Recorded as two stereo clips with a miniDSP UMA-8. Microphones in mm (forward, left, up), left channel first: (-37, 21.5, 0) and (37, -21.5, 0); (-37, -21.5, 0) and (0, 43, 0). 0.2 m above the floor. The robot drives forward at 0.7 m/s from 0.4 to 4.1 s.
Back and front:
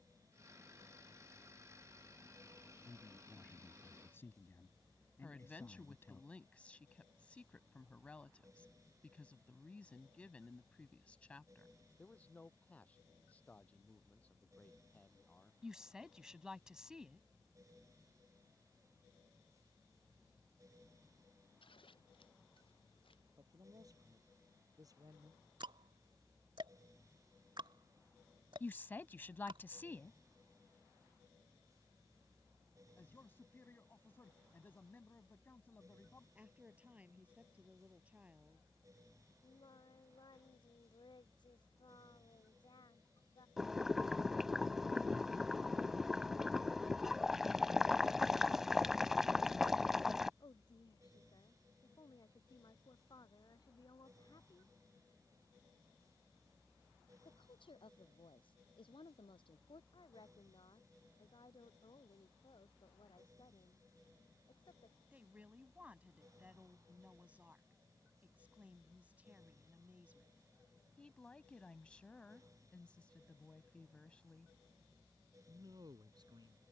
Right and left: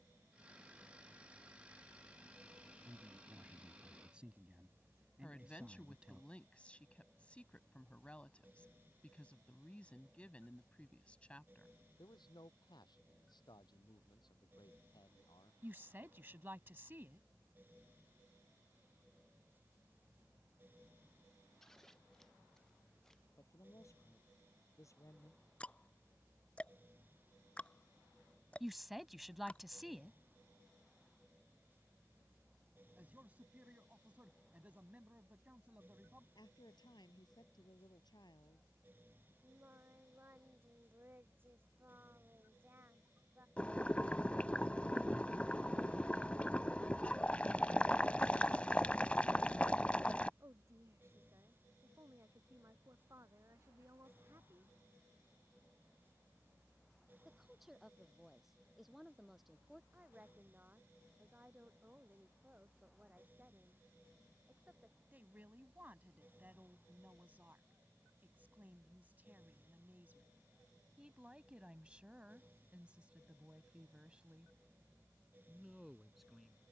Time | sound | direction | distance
2.9 | a man speaking | 65° left | ?
5.2 | a woman speaking | 160° right | ?
12.0 | a man speaking | 135° right | ?
15.6 | a woman speaking | 45° left | ?
21.6 | scissors | 155° left | ?
23.4 | a man speaking | 75° right | ?
25.6 | ticking | 50° right | ?
28.6 | a woman speaking | 150° left | ?
33.0 | a man speaking | 110° left | ?
36.4 | a woman speaking | 105° right | ?
39.4 | singing | 120° left | ?
43.6 | boiling | 105° right | ?
50.4 | a woman speaking | 110° left | ?
57.2 | a woman speaking | 145° left | ?
59.9 | a woman speaking | 130° left | ?
65.1 | a woman speaking | 20° left | ?
71.0 | a woman speaking | 105° left | ?
75.5 | a man speaking | 30° right | ?